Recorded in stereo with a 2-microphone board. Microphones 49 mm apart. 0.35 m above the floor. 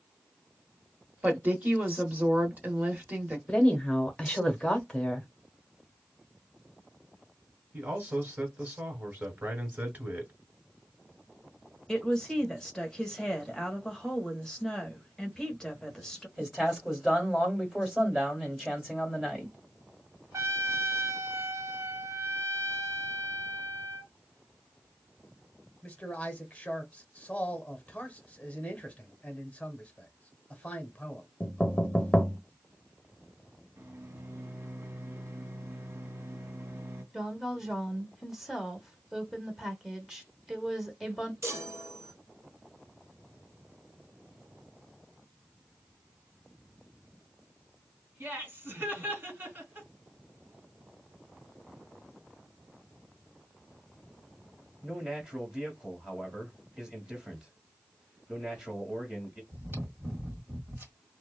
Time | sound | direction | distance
1.2 | a woman speaking | 35° right (ahead or behind) | 1.0 m
3.5 | a woman speaking | 20° left (ahead or behind) | 0.9 m
7.7 | a man speaking | 30° right (ahead or behind) | 1.3 m
11.9 | a woman speaking | 10° left (ahead or behind) | 1.1 m
16.4 | a man speaking | 10° right (ahead or behind) | 1.6 m
20.3 | a trumpet | 85° right | 0.7 m
25.8 | a man speaking | 30° left (ahead or behind) | 1.0 m
31.4 | knocking | 30° left (ahead or behind) | 0.7 m
33.8 | a microwave | 50° right (ahead or behind) | 1.7 m
37.1 | a woman speaking | 5° right (ahead or behind) | 0.9 m
41.4 | a chime | 70° right (ahead or behind) | 1.1 m
48.2 | laughter | 45° right (ahead or behind) | 2.0 m
54.8 | a man speaking | 15° right (ahead or behind) | 1.3 m
59.5 | chewing | 50° right (ahead or behind) | 1.5 m